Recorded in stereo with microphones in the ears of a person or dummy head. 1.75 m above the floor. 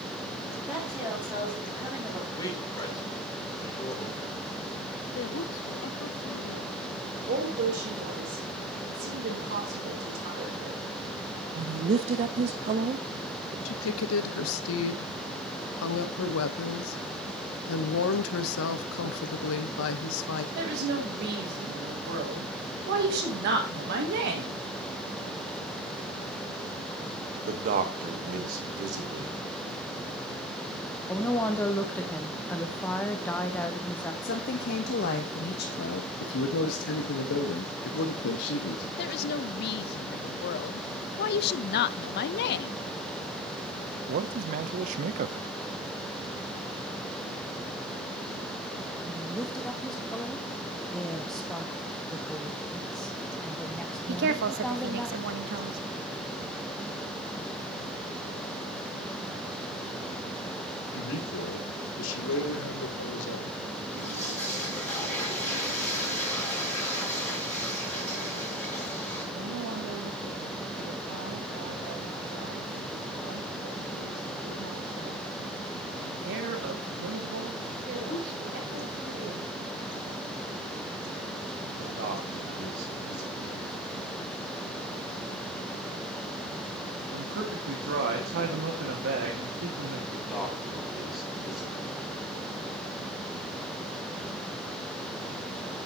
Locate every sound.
0.7 s a woman speaking: centre (ahead or behind), 4.5 m; by 2.2 s 10° right (ahead or behind), 5.5 m
2.3 s a man speaking: 25° left (ahead or behind), 3 m
5.2 s a woman speaking: 75° left (ahead or behind), 1.6 m
7.3 s a woman speaking: 50° right (ahead or behind), 3.5 m
11.6 s a woman speaking: 35° right (ahead or behind), 0.6 m
13.7 s a woman speaking: 70° left (ahead or behind), 0.9 m
20.6 s a woman speaking: 60° right (ahead or behind), 1.0 m
27.5 s a man speaking: 45° right (ahead or behind), 1.1 m
31.1 s a woman speaking: 5° left (ahead or behind), 1.2 m
34.2 s a woman speaking: 50° left (ahead or behind), 1.1 m
35.8 s a man speaking: 75° left (ahead or behind), 1.5 m
39.0 s a woman speaking: 55° left (ahead or behind), 0.7 m
44.1 s a man speaking: 40° right (ahead or behind), 0.6 m
49.0 s a woman speaking: centre (ahead or behind), 1.1 m
54.1 s a woman speaking: 65° right (ahead or behind), 1.1 m
60.9 s a man speaking: 75° left (ahead or behind), 2.5 m
63.9 s a toilet flushing: 10° left (ahead or behind), 6 m
69.3 s a woman speaking: 70° right (ahead or behind), 2 m
76.0 s a man speaking: 65° right (ahead or behind), 2 m
77.9 s a woman speaking: 50° right (ahead or behind), 6 m
81.8 s a man speaking: 40° right (ahead or behind), 6 m
87.1 s a man speaking: 65° right (ahead or behind), 1.8 m
90.1 s a man speaking: centre (ahead or behind), 5 m